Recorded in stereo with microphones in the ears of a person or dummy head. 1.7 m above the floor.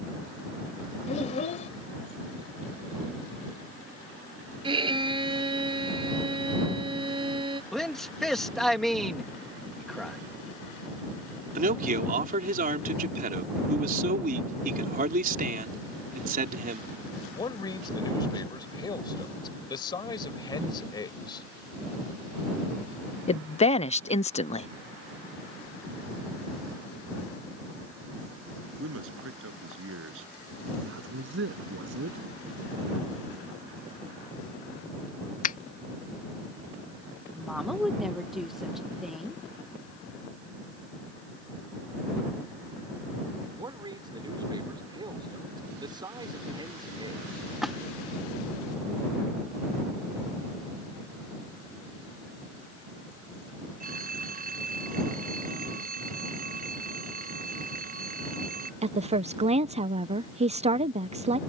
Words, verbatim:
Clint's fist, I mean, he cried. Pinocchio offered his arm to Geppetto, who was so weak he could hardly stand, and said to him, "One reads in the newspapers of hailstones the size of hens' eggs." It vanished instantly. Grimace pricked up his ears. That was it, was it? Mama would never do such a thing. One reads in the newspapers of hailstones the size of hens' eggs. At the first glance, however, he started back slightly.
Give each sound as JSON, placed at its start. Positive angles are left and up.
{"t": 1.1, "sound": "a child speaking", "side_deg": 40}
{"t": 4.6, "sound": "a violin", "side_deg": -30}
{"t": 7.7, "sound": "a man speaking", "side_deg": 5}
{"t": 11.6, "sound": "a man speaking", "side_deg": -50}
{"t": 17.3, "sound": "a man speaking", "side_deg": 25}
{"t": 23.3, "sound": "a woman speaking", "side_deg": 35}
{"t": 28.8, "sound": "a man speaking", "side_deg": -85}
{"t": 30.8, "sound": "a man speaking", "side_deg": -65}
{"t": 35.4, "sound": "a finger snap", "side_deg": 45}
{"t": 37.4, "sound": "a woman speaking", "side_deg": -5}
{"t": 43.6, "sound": "a man speaking", "side_deg": -20}
{"t": 47.6, "sound": "a splash", "side_deg": 0}
{"t": 53.8, "sound": "a phone ringing", "side_deg": -45}
{"t": 58.8, "sound": "a woman speaking", "side_deg": -30}